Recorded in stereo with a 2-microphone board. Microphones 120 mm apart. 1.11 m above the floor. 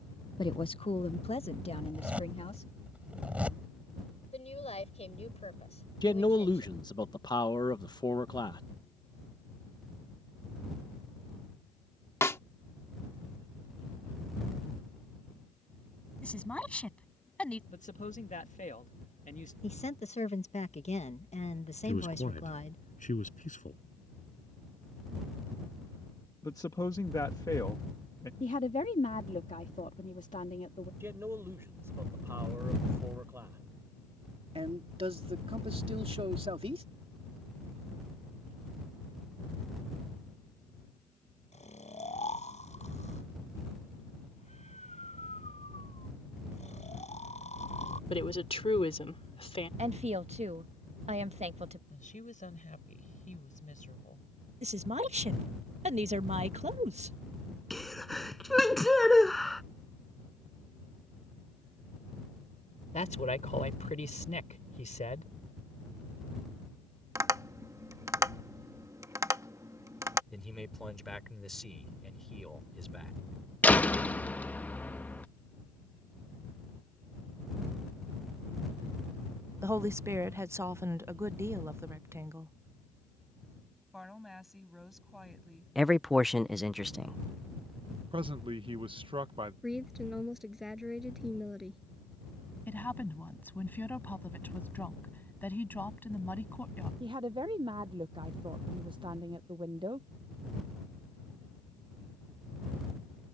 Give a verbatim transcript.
but it was cool and pleasant down in the spring house. The new life came new purpose. She had no illusions about the power of the former class. This is my ship. And the but supposing that failed, and you... He sent the servants back again, and the same voice quiet. replied. She was peaceful. But supposing that failed... He had a very mad look, I thought, when he was standing at the... She had no illusions about the power of the former class. And does the compass still show southeast? But it was a truism. A fan and feel, too. I am thankful to... She was unhappy. He was miserable. This is my ship, and these are my clothes. That's what I call a pretty snick, he said. Then he may plunge back into the sea and heal his back. The Holy Spirit had softened a good deal of the rectangle. Barnell Massey rose quietly. Every portion is interesting. Presently, he was struck by... breathed an almost exaggerated humility. It happened once, when Fyodor Pavlovich was drunk, that he dropped in the muddy courtyard. He had a very mad look, I thought, when he was standing at the window.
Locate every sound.
0.4 s a woman speaking: 35° left (ahead or behind); by 2.7 s 50° left (ahead or behind)
1.9 s a zipper: 10° right (ahead or behind)
4.2 s a woman speaking: 55° left (ahead or behind)
6.0 s a man speaking: 35° left (ahead or behind)
12.2 s a snare drum: 20° left (ahead or behind)
16.2 s a woman speaking: 10° left (ahead or behind)
17.7 s a man speaking: 75° left (ahead or behind)
19.6 s a woman speaking: 60° left (ahead or behind)
21.9 s a man speaking: 90° left
26.4 s a man speaking: 30° left (ahead or behind)
28.4 s a woman speaking: 75° left (ahead or behind)
31.0 s a man speaking: 20° right (ahead or behind)
34.5 s a man speaking: 50° right (ahead or behind)
41.5 s snoring: 60° left (ahead or behind)
48.1 s a woman speaking: 50° left (ahead or behind)
49.8 s a woman speaking: 60° right (ahead or behind)
51.9 s a woman speaking: 85° left
54.6 s a woman speaking: 60° right (ahead or behind)
57.7 s a sneeze: centre (ahead or behind)
62.9 s a man speaking: 70° left (ahead or behind)
67.2 s tapping: 25° right (ahead or behind)
70.3 s a man speaking: 5° left (ahead or behind)
73.6 s a door slam: 15° left (ahead or behind)
79.6 s a woman speaking: 20° right (ahead or behind)
83.9 s a woman speaking: centre (ahead or behind)
85.8 s a man speaking: centre (ahead or behind)
88.1 s a man speaking: 45° right (ahead or behind)
89.6 s a woman speaking: centre (ahead or behind)
92.7 s a woman speaking: 15° left (ahead or behind)
97.0 s a woman speaking: 40° right (ahead or behind)